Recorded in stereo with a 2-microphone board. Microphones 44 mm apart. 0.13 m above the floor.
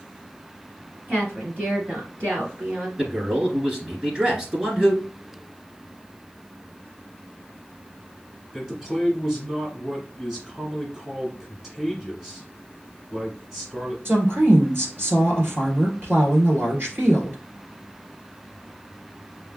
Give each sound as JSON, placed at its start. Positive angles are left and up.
{"t": 1.1, "sound": "a woman speaking", "side_deg": -40, "distance_m": 2.0}
{"t": 3.0, "sound": "a man speaking", "side_deg": -20, "distance_m": 1.9}
{"t": 8.5, "sound": "a man speaking", "side_deg": -15, "distance_m": 1.8}
{"t": 14.1, "sound": "a woman speaking", "side_deg": -50, "distance_m": 2.0}